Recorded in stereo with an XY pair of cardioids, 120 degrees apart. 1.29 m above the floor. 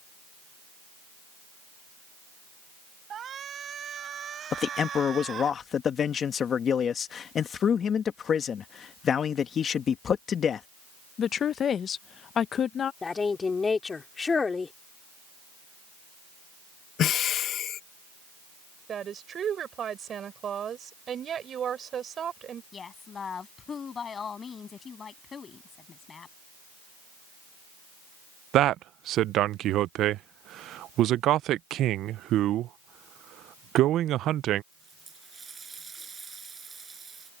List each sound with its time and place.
3.1 s a shout: 45° right; by 5.5 s 40° right
4.5 s a man speaking: 45° left
11.2 s a woman speaking: 45° left
13.0 s a woman speaking: 25° left
17.0 s breathing: 60° left
18.9 s a woman speaking: 45° right
22.7 s a woman speaking: 35° left
28.5 s a man speaking: 65° right
34.7 s a running tap: 30° right